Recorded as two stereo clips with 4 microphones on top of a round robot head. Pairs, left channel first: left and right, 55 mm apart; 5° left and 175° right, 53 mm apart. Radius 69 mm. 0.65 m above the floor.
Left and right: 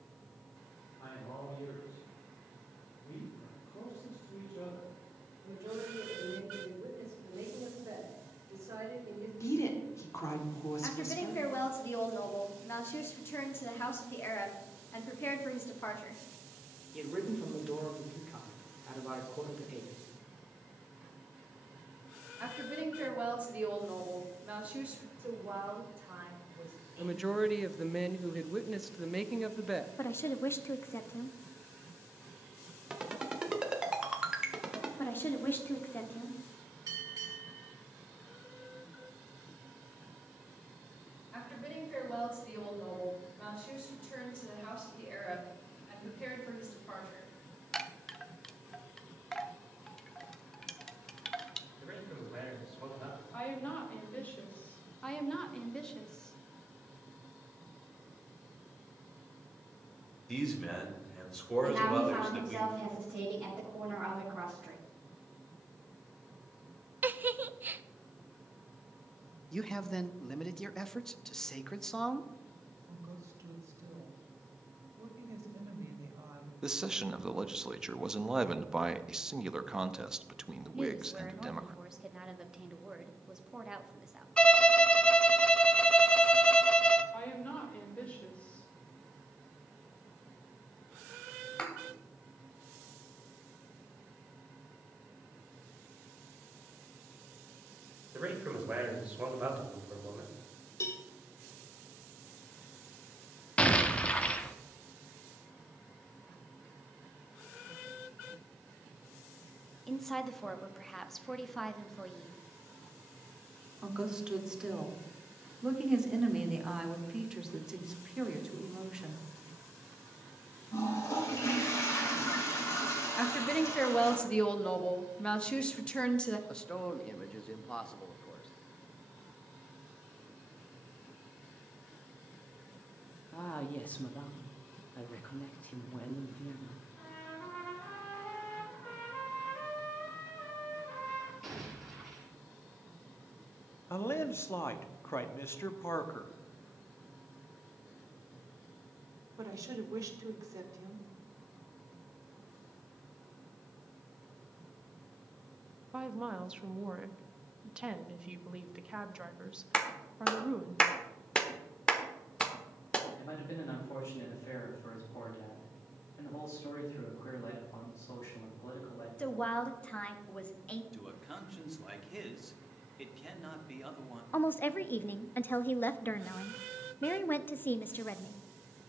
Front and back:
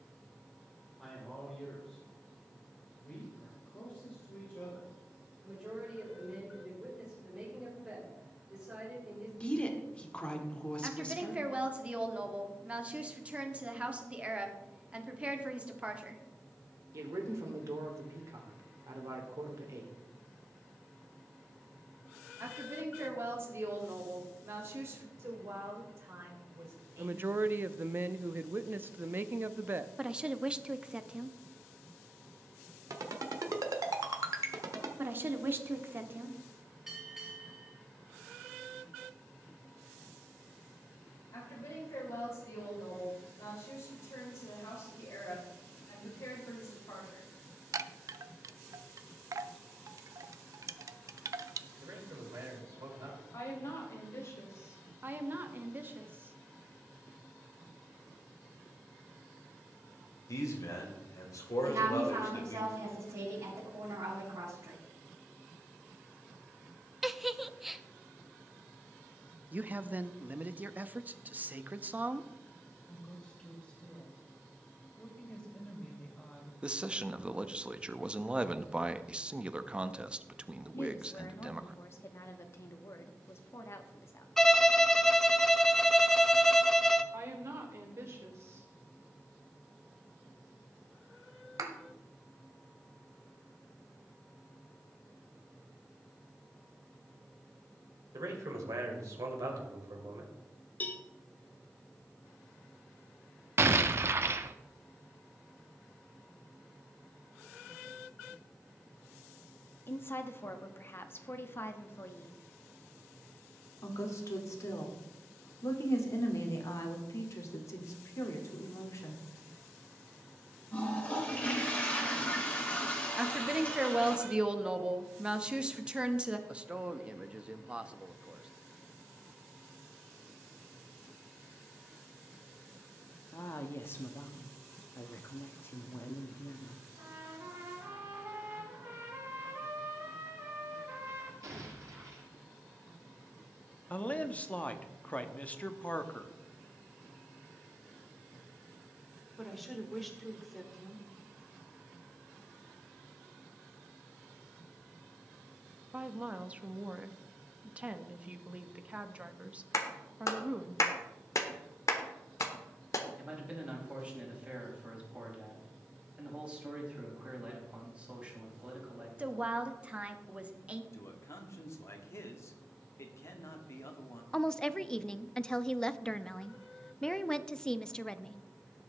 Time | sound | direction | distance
1.0 | a man speaking | 90° left | 3.5 m
5.4 | a woman speaking | 110° right | 4.5 m
9.4 | a woman speaking | 70° left | 1.8 m
10.8 | a woman speaking | 125° left | 1.9 m
16.9 | a man speaking | 175° right | 2.5 m
22.4 | a woman speaking | 150° right | 2.0 m
25.2 | a woman speaking | 140° right | 3 m
27.0 | a woman speaking | 175° right | 0.7 m
30.0 | a woman speaking | 115° left | 0.8 m
32.9 | a ringtone | 165° right | 1.1 m
35.0 | a woman speaking | 140° left | 1.3 m
36.9 | a bell | 95° right | 3 m
41.3 | a woman speaking | 25° left | 3.5 m
47.7 | a chime | 170° left | 0.6 m
51.8 | a man speaking | 170° right | 7 m
53.3 | a woman speaking | 30° left | 3 m
55.0 | a woman speaking | 160° left | 1.5 m
60.3 | a man speaking | 10° left | 2.5 m
61.6 | a woman speaking | 165° right | 5 m
67.0 | a giggle | 95° right | 0.5 m
69.5 | a man speaking | 165° left | 0.6 m
72.9 | a woman speaking | 70° right | 3 m
76.6 | a man speaking | 150° right | 0.7 m
80.7 | a woman speaking | 15° right | 1.0 m
84.4 | a violin | 70° left | 0.9 m
87.1 | a woman speaking | 155° left | 3 m
91.6 | a thud | 165° left | 1.3 m
98.1 | a man speaking | 155° right | 2.5 m
100.8 | a cowbell | 60° left | 0.6 m
103.6 | an explosion | 155° left | 0.9 m
109.9 | a woman speaking | 5° left | 1.2 m
113.8 | a woman speaking | 15° right | 1.9 m
120.7 | a toilet flushing | 65° left | 3 m
123.2 | a woman speaking | 140° left | 1.1 m
126.5 | a man speaking | 145° left | 0.9 m
133.3 | a woman speaking | 35° left | 0.9 m
137.0 | a trumpet | 155° left | 3.5 m
141.4 | an explosion | 175° right | 6.5 m
143.9 | a man speaking | 60° left | 0.9 m
149.4 | a woman speaking | 85° right | 1.9 m
155.9 | a woman speaking | 145° right | 0.8 m
159.7 | a clap | 20° left | 1.3 m
163.2 | a man speaking | 120° left | 4.5 m
169.2 | a woman speaking | 140° left | 1.3 m
170.9 | a man speaking | 5° right | 1.7 m
174.3 | a woman speaking | 70° left | 0.6 m